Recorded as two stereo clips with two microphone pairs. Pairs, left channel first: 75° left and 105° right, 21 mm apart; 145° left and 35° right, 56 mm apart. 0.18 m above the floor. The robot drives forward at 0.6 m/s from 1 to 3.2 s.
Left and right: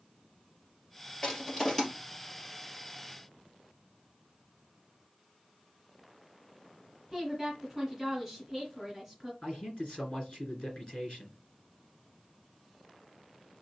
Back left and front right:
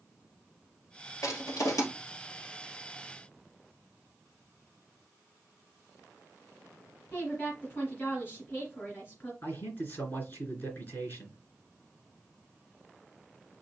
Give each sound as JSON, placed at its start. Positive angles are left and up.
{"t": 1.2, "sound": "crushing", "azimuth_deg": 135, "distance_m": 2.5}
{"t": 7.1, "sound": "a woman speaking", "azimuth_deg": 180, "distance_m": 2.0}
{"t": 9.4, "sound": "a man speaking", "azimuth_deg": 105, "distance_m": 2.5}